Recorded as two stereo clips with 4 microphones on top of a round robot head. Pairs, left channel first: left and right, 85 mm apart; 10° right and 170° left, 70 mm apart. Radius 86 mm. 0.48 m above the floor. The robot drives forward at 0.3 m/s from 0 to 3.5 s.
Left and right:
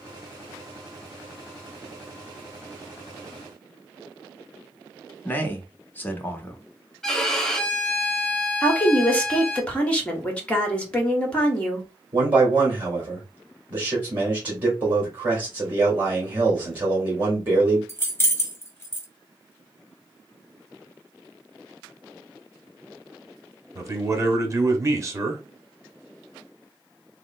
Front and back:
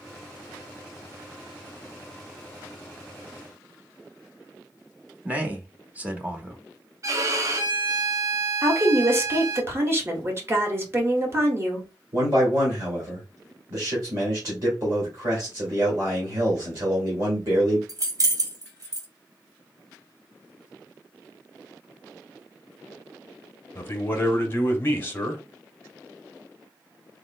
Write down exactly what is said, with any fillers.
Nay, said Otto. How can you escape the punishment which God is bringing upon you? One by one, however, the ships managed to dip below the crests of the outlying hills until only one barely... Nothing whatever to do with me, sir.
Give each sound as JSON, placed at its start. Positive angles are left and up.
{"t": 5.2, "sound": "a man speaking", "azimuth_deg": 130, "distance_m": 1.0}
{"t": 7.0, "sound": "a violin", "azimuth_deg": 170, "distance_m": 0.9}
{"t": 8.6, "sound": "a woman speaking", "azimuth_deg": 155, "distance_m": 1.4}
{"t": 12.1, "sound": "a man speaking", "azimuth_deg": -155, "distance_m": 1.9}
{"t": 17.9, "sound": "keys jangling", "azimuth_deg": 150, "distance_m": 1.3}
{"t": 23.8, "sound": "a man speaking", "azimuth_deg": -55, "distance_m": 0.9}